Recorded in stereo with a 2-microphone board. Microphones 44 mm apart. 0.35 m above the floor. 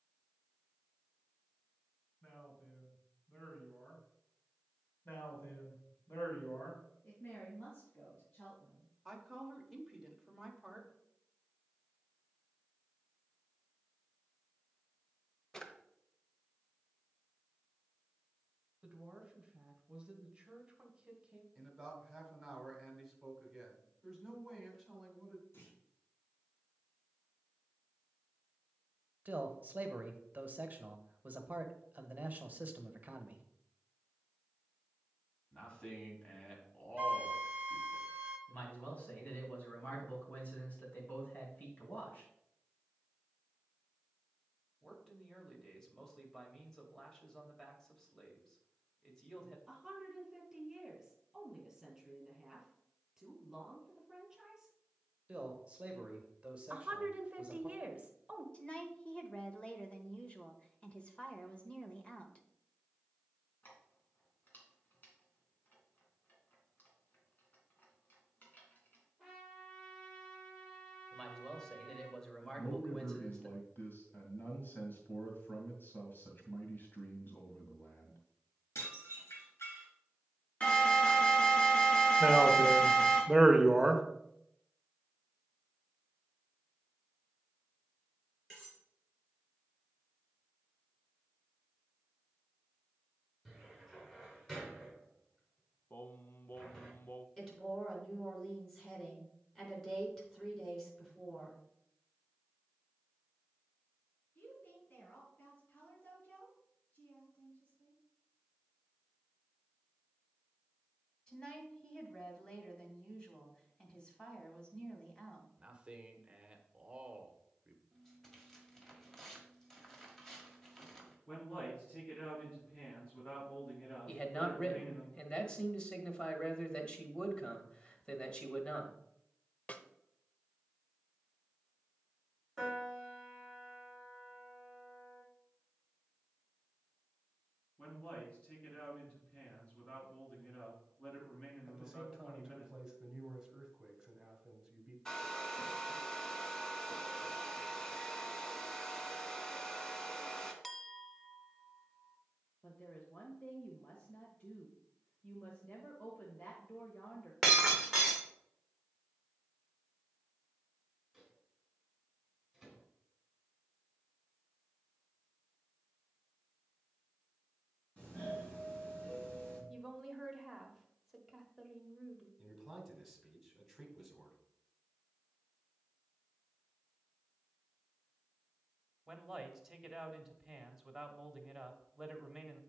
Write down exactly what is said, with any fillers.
There you are. Now then, there you are. If Mary must go to Cheltenham. I'd call her impudent for my part. The dwarf, in fact, was in the church when Kit came. In about half an hour, Andy spoke again. There's no way of telling what it... Still, slavery, though sectional, was a part of the national system of economy. Nothing at all, people. You might as well say that it was a remarkable coincidence that they both had feet to wash. Worked in the early days mostly by means of lashes on the backs of slaves. Its yield had a hundred and fifty years, only a century and a half. Too long for the franchise? Still, slavery, though sectional, a hundred and fifty years. Oh, tonight he had read later than usual, and his fire was nearly out. You might as well say that it was a remarkable no coincidence is that like this, and none sends forth from itself such mighty streams over the land. Now then, there you are. Boom, boom, boom. It bore a New Orleans heading and a date three days before. Do you think they are all Beth's color, though, Joe? She asked anxiously. Tonight he had read later than usual, and his fire was nearly out. Nothing at all. When light, take it out into pans without molding it up. He had not written, and that seemed to signify rather that she would come than that she would not. When light, take it out into pans without molding it up. Let it remain in them about twenty minutes. At the same time took place the numerous earthquakes in Athens, Euboea. But there is one thing you must not do. You must never open that door yonder. You've only heard half, said Catherine rudely. In reply to this speech, a treat was ordered. When light, take it out into pans without molding it up. Let it remain in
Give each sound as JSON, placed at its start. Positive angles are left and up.
{"t": 2.2, "sound": "a man speaking", "side_deg": 50, "distance_m": 4.0}
{"t": 5.0, "sound": "a man speaking", "side_deg": 60, "distance_m": 3.0}
{"t": 7.0, "sound": "a woman speaking", "side_deg": 30, "distance_m": 3.0}
{"t": 9.1, "sound": "a woman speaking", "side_deg": 5, "distance_m": 1.3}
{"t": 15.5, "sound": "a drawer", "side_deg": 15, "distance_m": 0.8}
{"t": 18.8, "sound": "a woman speaking", "side_deg": -20, "distance_m": 1.7}
{"t": 21.6, "sound": "a man speaking", "side_deg": 0, "distance_m": 2.0}
{"t": 24.0, "sound": "a woman speaking", "side_deg": 5, "distance_m": 3.0}
{"t": 25.5, "sound": "a clunk", "side_deg": 60, "distance_m": 3.5}
{"t": 29.2, "sound": "a man speaking", "side_deg": -40, "distance_m": 1.1}
{"t": 35.5, "sound": "a man speaking", "side_deg": 25, "distance_m": 2.5}
{"t": 37.0, "sound": "a flute", "side_deg": -35, "distance_m": 0.9}
{"t": 38.5, "sound": "a man speaking", "side_deg": 40, "distance_m": 3.0}
{"t": 44.8, "sound": "a man speaking", "side_deg": 15, "distance_m": 2.0}
{"t": 49.7, "sound": "a woman speaking", "side_deg": -5, "distance_m": 4.0}
{"t": 55.3, "sound": "a man speaking", "side_deg": -20, "distance_m": 1.4}
{"t": 56.7, "sound": "a woman speaking", "side_deg": -35, "distance_m": 1.1}
{"t": 58.5, "sound": "a woman speaking", "side_deg": 25, "distance_m": 1.0}
{"t": 63.6, "sound": "keys jangling", "side_deg": 45, "distance_m": 2.5}
{"t": 69.2, "sound": "a trumpet", "side_deg": 10, "distance_m": 4.5}
{"t": 71.1, "sound": "a man speaking", "side_deg": 10, "distance_m": 1.4}
{"t": 72.6, "sound": "a man speaking", "side_deg": 45, "distance_m": 2.0}
{"t": 78.8, "sound": "dishes clattering", "side_deg": 80, "distance_m": 3.0}
{"t": 80.6, "sound": "an alarm", "side_deg": 40, "distance_m": 4.0}
{"t": 82.2, "sound": "a man speaking", "side_deg": -10, "distance_m": 1.0}
{"t": 88.5, "sound": "cutlery clinking", "side_deg": 20, "distance_m": 4.5}
{"t": 93.5, "sound": "a cupboard door", "side_deg": 10, "distance_m": 4.0}
{"t": 95.9, "sound": "singing", "side_deg": 50, "distance_m": 0.5}
{"t": 97.4, "sound": "a woman speaking", "side_deg": 10, "distance_m": 4.0}
{"t": 104.3, "sound": "a woman speaking", "side_deg": 40, "distance_m": 3.5}
{"t": 111.3, "sound": "a woman speaking", "side_deg": 20, "distance_m": 1.8}
{"t": 115.6, "sound": "a man speaking", "side_deg": -25, "distance_m": 1.1}
{"t": 117.9, "sound": "tearing paper", "side_deg": 10, "distance_m": 1.8}
{"t": 121.3, "sound": "a man speaking", "side_deg": 25, "distance_m": 4.0}
{"t": 124.1, "sound": "a man speaking", "side_deg": 20, "distance_m": 1.4}
{"t": 129.7, "sound": "a snare drum", "side_deg": 35, "distance_m": 0.6}
{"t": 132.6, "sound": "a piano", "side_deg": 5, "distance_m": 3.0}
{"t": 137.8, "sound": "a man speaking", "side_deg": 30, "distance_m": 4.0}
{"t": 141.7, "sound": "a man speaking", "side_deg": -5, "distance_m": 2.0}
{"t": 145.1, "sound": "a hair dryer", "side_deg": 20, "distance_m": 1.1}
{"t": 150.6, "sound": "a clink", "side_deg": 5, "distance_m": 0.6}
{"t": 152.6, "sound": "a woman speaking", "side_deg": 40, "distance_m": 1.4}
{"t": 157.4, "sound": "breaking glass", "side_deg": 5, "distance_m": 2.5}
{"t": 161.1, "sound": "a microwave", "side_deg": 5, "distance_m": 3.5}
{"t": 168.0, "sound": "a doorbell", "side_deg": 35, "distance_m": 4.0}
{"t": 169.7, "sound": "a woman speaking", "side_deg": 5, "distance_m": 1.6}
{"t": 172.4, "sound": "a man speaking", "side_deg": 5, "distance_m": 2.5}
{"t": 179.1, "sound": "a man speaking", "side_deg": -10, "distance_m": 1.3}